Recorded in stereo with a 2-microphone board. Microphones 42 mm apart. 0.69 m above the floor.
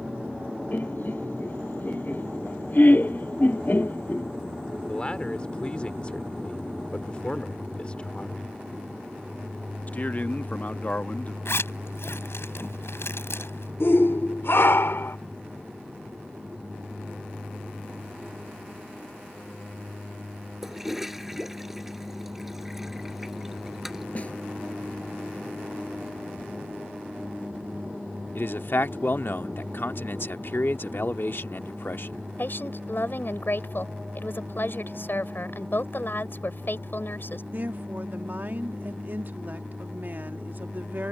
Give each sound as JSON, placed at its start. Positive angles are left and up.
{"t": 0.7, "sound": "laughter", "side_deg": 45}
{"t": 4.9, "sound": "a man speaking", "side_deg": 30}
{"t": 9.9, "sound": "a man speaking", "side_deg": 40}
{"t": 11.4, "sound": "a zipper", "side_deg": 85}
{"t": 13.8, "sound": "a shout", "side_deg": 70}
{"t": 20.6, "sound": "a toilet flushing", "side_deg": -10}
{"t": 24.1, "sound": "a snare drum", "side_deg": 40}
{"t": 28.4, "sound": "a man speaking", "side_deg": 60}
{"t": 32.4, "sound": "a woman speaking", "side_deg": 65}
{"t": 37.5, "sound": "a woman speaking", "side_deg": -50}